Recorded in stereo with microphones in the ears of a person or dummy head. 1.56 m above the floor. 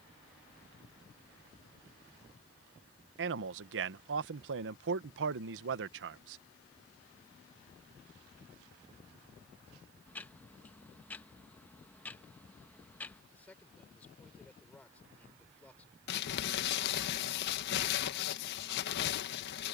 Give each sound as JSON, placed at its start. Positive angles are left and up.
{"t": 3.2, "sound": "a man speaking", "side_deg": -65}
{"t": 10.1, "sound": "ticking", "side_deg": 10}
{"t": 13.3, "sound": "a man speaking", "side_deg": 10}
{"t": 16.1, "sound": "crumpling", "side_deg": 60}